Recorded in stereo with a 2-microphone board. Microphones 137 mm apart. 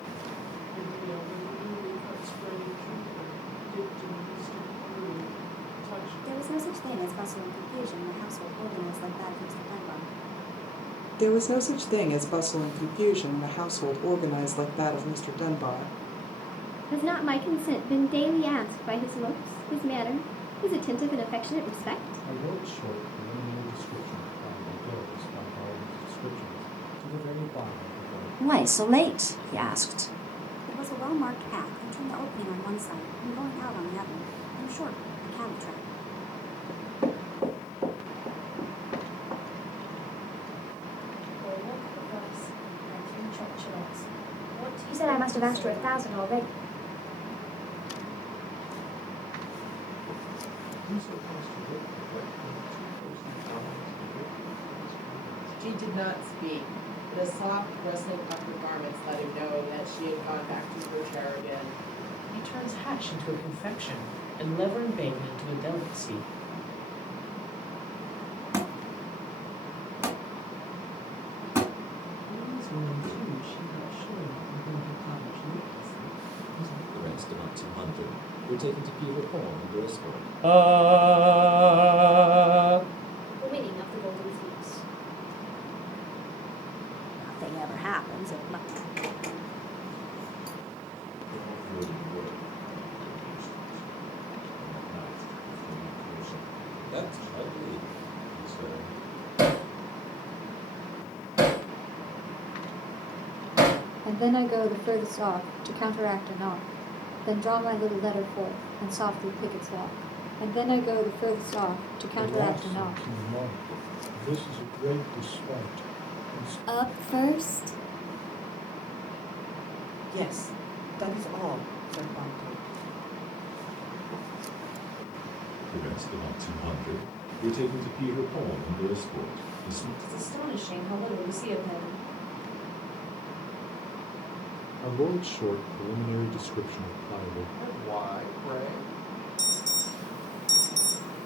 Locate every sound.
0.7 s a woman speaking: 5° right (ahead or behind), 2.5 m
6.2 s a woman speaking: 25° right (ahead or behind), 1.2 m
11.2 s a woman speaking: 40° left (ahead or behind), 1.0 m
16.9 s a woman speaking: 10° left (ahead or behind), 0.8 m
22.3 s a man speaking: 40° left (ahead or behind), 2.0 m
28.4 s a woman speaking: 15° right (ahead or behind), 0.7 m
30.7 s a woman speaking: 15° left (ahead or behind), 1.0 m
36.7 s knocking: 30° right (ahead or behind), 4 m
41.4 s a woman speaking: 5° right (ahead or behind), 2.5 m
44.9 s a woman speaking: 20° right (ahead or behind), 1.6 m
50.9 s a man speaking: 65° left (ahead or behind), 3.5 m
55.6 s a woman speaking: 70° right (ahead or behind), 3 m
62.3 s a woman speaking: 10° left (ahead or behind), 2.5 m
68.5 s a thud: 15° right (ahead or behind), 1.7 m
72.2 s a woman speaking: 70° left (ahead or behind), 5 m
77.0 s a man speaking: 35° right (ahead or behind), 1.4 m
80.4 s singing: 60° right (ahead or behind), 0.7 m
83.4 s a woman speaking: centre (ahead or behind), 2.5 m
87.2 s a woman speaking: centre (ahead or behind), 0.8 m
88.7 s a zipper: 75° left (ahead or behind), 4.5 m
91.3 s a man speaking: 20° left (ahead or behind), 1.7 m
96.9 s a man speaking: 40° right (ahead or behind), 2.0 m
99.4 s hammering: 25° right (ahead or behind), 4 m
104.0 s a woman speaking: 25° right (ahead or behind), 0.9 m
110.4 s a woman speaking: 35° left (ahead or behind), 0.9 m
112.2 s a man speaking: 40° right (ahead or behind), 1.5 m
116.7 s a woman speaking: 35° left (ahead or behind), 1.0 m
120.1 s a man speaking: 30° right (ahead or behind), 2.0 m
125.7 s a man speaking: 70° left (ahead or behind), 4 m
130.0 s a woman speaking: 65° right (ahead or behind), 3 m
134.8 s a man speaking: 40° left (ahead or behind), 1.0 m
137.6 s a man speaking: 45° left (ahead or behind), 2.5 m
139.4 s an alarm: 55° right (ahead or behind), 1.0 m